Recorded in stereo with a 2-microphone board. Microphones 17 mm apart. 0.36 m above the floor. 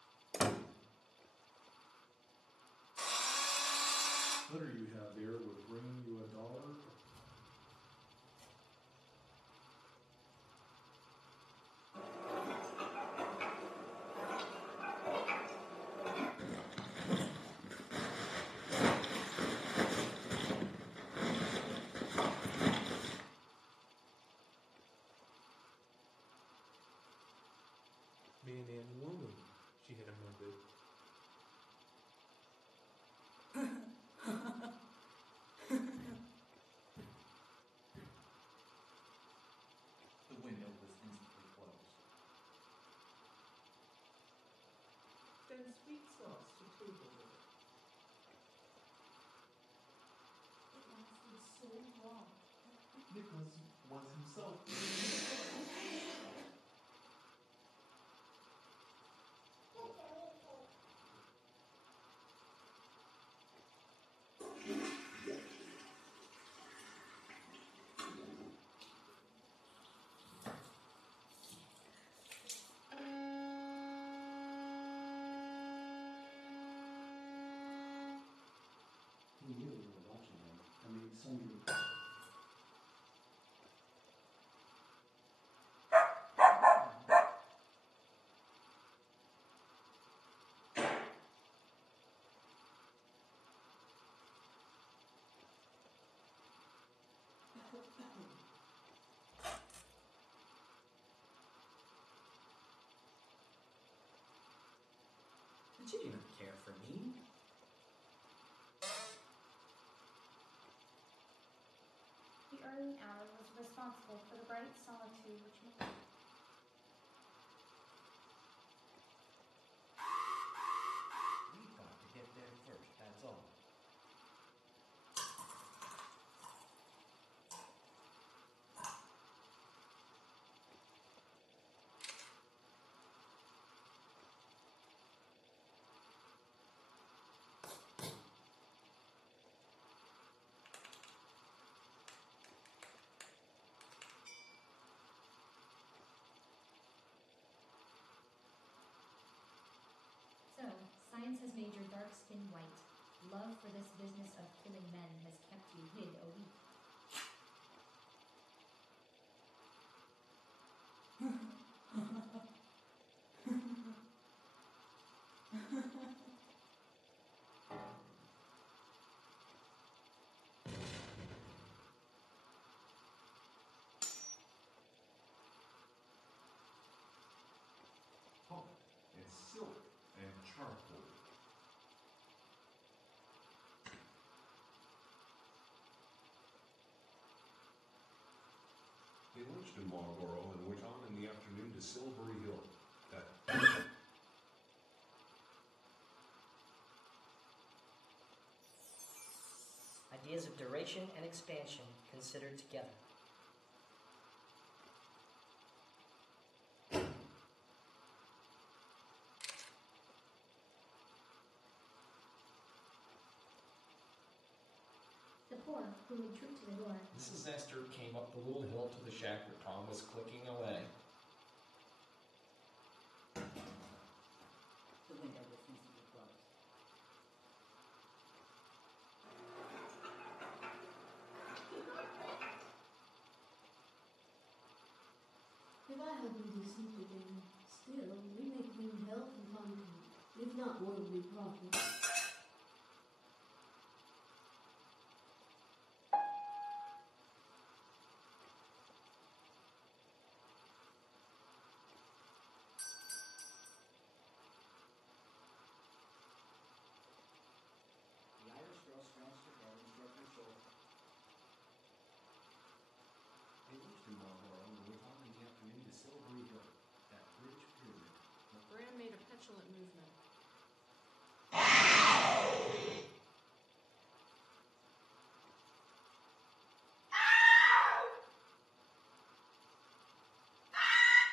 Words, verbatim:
Letter you have here would bring you a dollar. Man and woman, she had amended. The window was instantly closed. Then sweet sauce to table with it. It lasted so long. Nicholas was himself. He knew we were watching him. I mean, somebody... But you didn't care for me. The early hour was responsible for the bright solitude which made We've got to get there first, that's all. So, science has made your dark skin white. Love for this business of killing men has kept you hid a week. Oh, it's silk and charcoal. They lunched in Marlborough and went on in the afternoon to Silbury Hill. That Ideas of duration and expansion considered together. The poor, who would troop to the door. Missus Esther came up the little hill to the shack where Tom was clicking away. The window was instantly closed. If I had been decent again, still, we make them health and content, if not worldly profit. Scratched her head and shrugged her shoulder. They lunched in Marlborough and went on in the afternoon to Silbury Hill, that bridge pyramid. Graham made a petulant movement.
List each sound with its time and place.
0.3 s a door slam: 10° left (ahead or behind), 0.8 m
3.0 s a drill: 5° left (ahead or behind), 1.8 m
4.5 s a man speaking: 65° left (ahead or behind), 3.5 m
7.0 s keys jangling: 35° right (ahead or behind), 2 m
11.9 s dishes clattering: 45° left (ahead or behind), 3 m
16.4 s a zipper: 35° left (ahead or behind), 1.1 m
28.4 s a man speaking: 30° right (ahead or behind), 0.9 m
33.5 s laughter: 25° right (ahead or behind), 0.9 m
36.0 s a thud: 45° left (ahead or behind), 1.9 m
40.3 s a woman speaking: 45° right (ahead or behind), 1.9 m
45.5 s a woman speaking: 5° right (ahead or behind), 1.5 m
50.7 s a woman speaking: 60° left (ahead or behind), 2.5 m
53.1 s a man speaking: 55° right (ahead or behind), 1.7 m
54.7 s a zipper: 30° left (ahead or behind), 2 m
59.7 s a child speaking: 80° left, 3.5 m
64.4 s a toilet flushing: 70° left (ahead or behind), 3.5 m
68.8 s crushing: 15° right (ahead or behind), 4.5 m
72.9 s a violin: 50° right (ahead or behind), 0.6 m
79.4 s a man speaking: 25° left (ahead or behind), 3.5 m
81.7 s a chime: centre (ahead or behind), 3.5 m
85.9 s a dog barking: 85° right, 0.5 m
90.8 s a gunshot: 75° left (ahead or behind), 3 m
97.5 s a cough: 60° left (ahead or behind), 4.5 m
99.3 s a squeak: 5° left (ahead or behind), 0.5 m
105.8 s a man speaking: 15° left (ahead or behind), 1.4 m
108.8 s a cupboard door: 35° left (ahead or behind), 1.1 m
112.5 s a woman speaking: 45° left (ahead or behind), 1.8 m
115.8 s a drawer: 65° right (ahead or behind), 0.7 m
120.0 s an alarm: 10° left (ahead or behind), 2 m
121.5 s a man speaking: 5° left (ahead or behind), 2 m
125.2 s chewing: 15° right (ahead or behind), 3 m
132.0 s a camera shutter: 35° right (ahead or behind), 0.9 m
137.6 s writing: 25° right (ahead or behind), 1.4 m
140.7 s tapping: 30° left (ahead or behind), 1.4 m
144.3 s a bell: 60° right (ahead or behind), 2.5 m
150.5 s a woman speaking: 15° right (ahead or behind), 1.3 m
157.1 s crumpling: 10° left (ahead or behind), 2.5 m
161.2 s laughter: 25° right (ahead or behind), 2.5 m
167.7 s a piano: 10° left (ahead or behind), 2 m
170.7 s an explosion: 30° left (ahead or behind), 0.7 m
174.0 s cutlery clinking: 50° left (ahead or behind), 0.8 m
178.5 s a man speaking: 30° left (ahead or behind), 4 m
183.9 s snoring: 60° left (ahead or behind), 1.6 m
189.3 s a man speaking: 35° left (ahead or behind), 2.5 m
193.5 s a guitar: 25° left (ahead or behind), 0.5 m
198.6 s a chime: 35° left (ahead or behind), 1.5 m
200.1 s a man speaking: centre (ahead or behind), 1.1 m
206.9 s a door slam: 55° left (ahead or behind), 4.5 m
209.4 s a camera shutter: 5° right (ahead or behind), 0.6 m
215.5 s a woman speaking: 15° right (ahead or behind), 4.5 m
217.1 s a man speaking: 10° left (ahead or behind), 2.5 m
223.3 s a clunk: 10° right (ahead or behind), 4.5 m
225.1 s a woman speaking: 50° left (ahead or behind), 4 m
229.2 s dishes clattering: 75° left (ahead or behind), 3 m
231.7 s a giggle: 55° right (ahead or behind), 2 m
235.9 s a woman speaking: 70° left (ahead or behind), 2.5 m
241.7 s dishes clattering: 60° left (ahead or behind), 2.0 m
246.1 s a piano: 45° right (ahead or behind), 1.3 m
252.8 s a doorbell: 5° right (ahead or behind), 2.5 m
258.4 s a man speaking: 35° left (ahead or behind), 3.5 m
263.7 s a man speaking: 15° right (ahead or behind), 2.5 m
268.7 s a woman speaking: 10° left (ahead or behind), 0.8 m
271.5 s a scream: 65° right (ahead or behind), 3.5 m
277.1 s a scream: 60° left (ahead or behind), 3 m